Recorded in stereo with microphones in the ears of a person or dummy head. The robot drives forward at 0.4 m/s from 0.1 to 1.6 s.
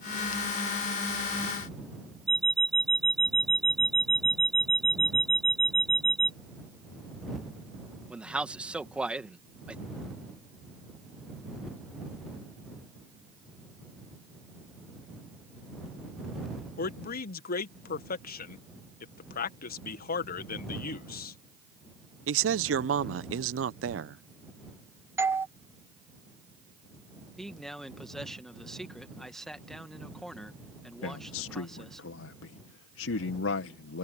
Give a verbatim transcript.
When the house is so quiet and I... For it breeds great perfection, if the practice be harder than the use. He says your mama is not there. Being now in possession of the secret, I sat down in a corner and watched the process. Calliope, shooting right and left.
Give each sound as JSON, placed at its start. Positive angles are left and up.
{"t": 2.3, "sound": "an alarm clock", "side_deg": 10}
{"t": 8.1, "sound": "a man speaking", "side_deg": -5}
{"t": 16.8, "sound": "a man speaking", "side_deg": 55}
{"t": 22.3, "sound": "a man speaking", "side_deg": -80}
{"t": 25.2, "sound": "a doorbell", "side_deg": -10}
{"t": 27.4, "sound": "a man speaking", "side_deg": 5}
{"t": 31.0, "sound": "a man speaking", "side_deg": 85}